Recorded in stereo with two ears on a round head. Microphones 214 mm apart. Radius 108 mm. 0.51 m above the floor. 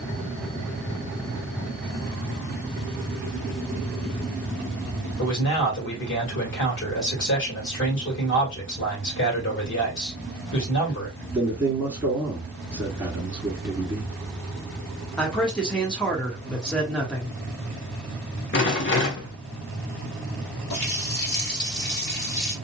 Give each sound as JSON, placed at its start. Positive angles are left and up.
{"t": 5.2, "sound": "a man speaking", "side_deg": 50, "distance_m": 1.9}
{"t": 11.3, "sound": "a man speaking", "side_deg": -5, "distance_m": 1.4}
{"t": 15.2, "sound": "a man speaking", "side_deg": 5, "distance_m": 1.1}
{"t": 18.5, "sound": "a rattle", "side_deg": 50, "distance_m": 0.9}
{"t": 20.7, "sound": "a running tap", "side_deg": 50, "distance_m": 1.8}